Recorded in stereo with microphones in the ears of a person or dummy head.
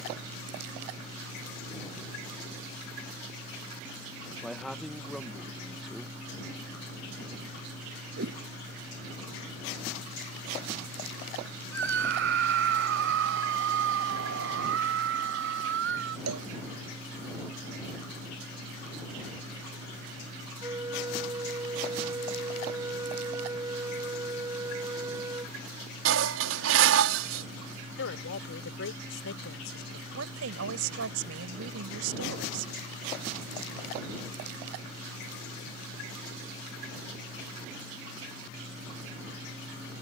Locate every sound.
4.4 s a man speaking: centre (ahead or behind)
8.2 s a whoosh: 55° right (ahead or behind)
11.7 s a scream: 65° right (ahead or behind)
16.3 s a cowbell: 75° right (ahead or behind)
20.6 s a flute: 25° right (ahead or behind)
26.1 s dishes clattering: 75° right (ahead or behind)
28.0 s a man speaking: 70° left (ahead or behind)
30.1 s a woman speaking: 75° right (ahead or behind)